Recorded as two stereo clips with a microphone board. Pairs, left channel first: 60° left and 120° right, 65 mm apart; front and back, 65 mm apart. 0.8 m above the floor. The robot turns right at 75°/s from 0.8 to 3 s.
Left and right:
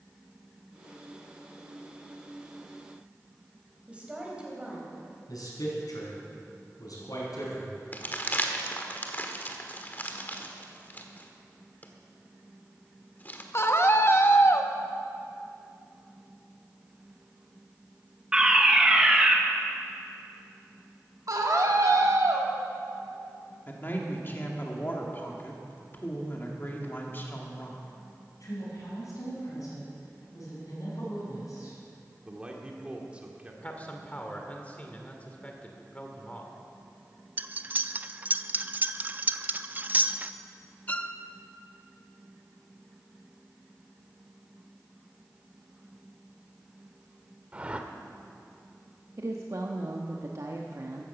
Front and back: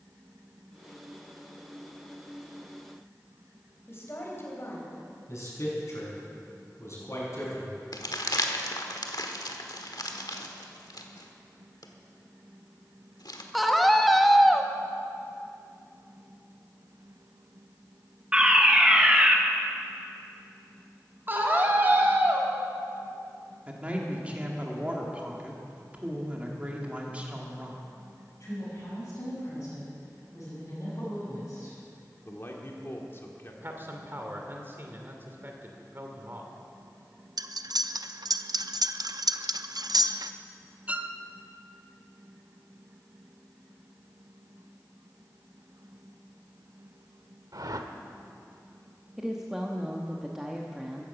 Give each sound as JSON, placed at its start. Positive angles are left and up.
{"t": 3.9, "sound": "a woman speaking", "azimuth_deg": -50, "distance_m": 4.0}
{"t": 5.3, "sound": "a man speaking", "azimuth_deg": 40, "distance_m": 6.0}
{"t": 7.9, "sound": "crumpling", "azimuth_deg": 0, "distance_m": 1.4}
{"t": 13.5, "sound": "a scream", "azimuth_deg": 90, "distance_m": 1.1}
{"t": 18.3, "sound": "a fire alarm", "azimuth_deg": -155, "distance_m": 1.3}
{"t": 21.3, "sound": "a scream", "azimuth_deg": -125, "distance_m": 2.0}
{"t": 23.7, "sound": "a man speaking", "azimuth_deg": 110, "distance_m": 2.5}
{"t": 28.4, "sound": "a woman speaking", "azimuth_deg": 40, "distance_m": 6.0}
{"t": 32.2, "sound": "a man speaking", "azimuth_deg": -50, "distance_m": 2.0}
{"t": 33.6, "sound": "a man speaking", "azimuth_deg": 125, "distance_m": 2.0}
{"t": 37.4, "sound": "cutlery clinking", "azimuth_deg": 175, "distance_m": 0.6}
{"t": 40.9, "sound": "a violin", "azimuth_deg": 115, "distance_m": 0.7}
{"t": 47.5, "sound": "a whoosh", "azimuth_deg": 170, "distance_m": 1.0}
{"t": 49.2, "sound": "a woman speaking", "azimuth_deg": -100, "distance_m": 1.0}